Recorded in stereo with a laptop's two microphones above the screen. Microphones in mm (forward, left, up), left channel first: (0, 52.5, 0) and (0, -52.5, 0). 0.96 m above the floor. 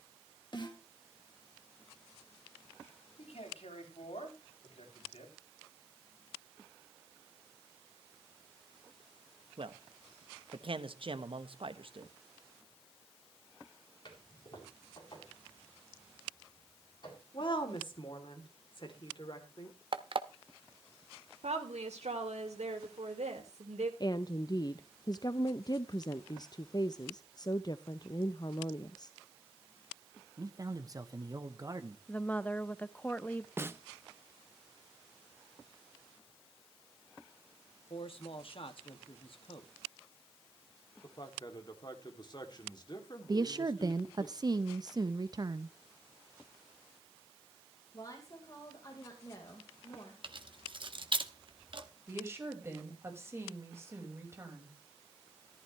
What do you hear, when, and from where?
0.5 s a snare drum: 45° left (ahead or behind), 2 m
3.2 s a man speaking: 65° left (ahead or behind), 7 m
9.6 s a man speaking: 50° right (ahead or behind), 0.9 m
14.1 s a toilet flushing: 40° left (ahead or behind), 8.5 m
17.3 s a woman speaking: 45° left (ahead or behind), 3 m
19.9 s an alarm clock: 50° right (ahead or behind), 1.0 m
21.4 s a woman speaking: 85° right, 3 m
24.0 s a woman speaking: 35° left (ahead or behind), 0.6 m
30.4 s a man speaking: 35° right (ahead or behind), 0.9 m
32.1 s a woman speaking: 15° left (ahead or behind), 0.5 m
33.6 s a snare drum: 20° right (ahead or behind), 0.8 m
37.9 s a man speaking: 55° left (ahead or behind), 2.0 m
41.0 s a man speaking: 40° left (ahead or behind), 2.5 m
43.3 s a woman speaking: 40° right (ahead or behind), 0.7 m
47.9 s a woman speaking: 35° left (ahead or behind), 4 m
50.2 s keys jangling: 50° right (ahead or behind), 1.1 m
52.1 s a woman speaking: 25° right (ahead or behind), 5 m